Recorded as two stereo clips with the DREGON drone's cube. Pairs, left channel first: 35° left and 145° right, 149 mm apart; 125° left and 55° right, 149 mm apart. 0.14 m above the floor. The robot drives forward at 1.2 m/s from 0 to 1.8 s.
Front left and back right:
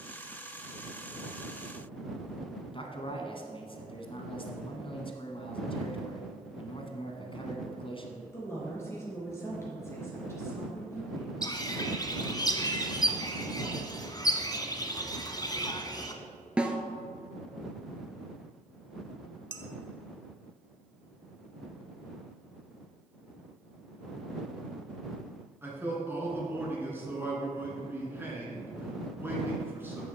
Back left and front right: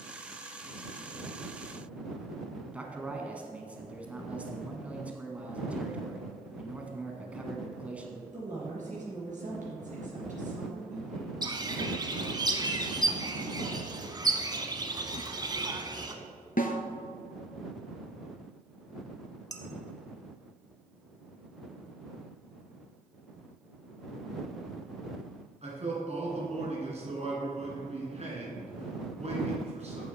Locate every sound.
2.7 s a man speaking: 20° left, 1.3 m
8.3 s a woman speaking: 35° right, 3.5 m
11.4 s a bird: 10° right, 0.8 m
16.6 s a snare drum: 130° left, 0.8 m
19.5 s dishes clattering: 70° left, 0.9 m
25.6 s a man speaking: 75° right, 2.5 m